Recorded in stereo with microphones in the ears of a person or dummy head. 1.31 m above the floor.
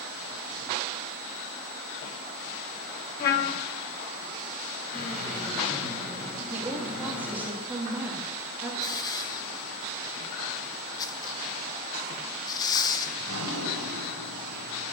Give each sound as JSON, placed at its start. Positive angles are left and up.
{"t": 3.2, "sound": "a trumpet", "side_deg": 60, "distance_m": 1.8}
{"t": 4.9, "sound": "a drill", "side_deg": 50, "distance_m": 5.5}
{"t": 6.5, "sound": "a woman speaking", "side_deg": -10, "distance_m": 2.0}
{"t": 8.8, "sound": "a hiss", "side_deg": 20, "distance_m": 0.9}
{"t": 13.2, "sound": "dripping", "side_deg": 70, "distance_m": 6.5}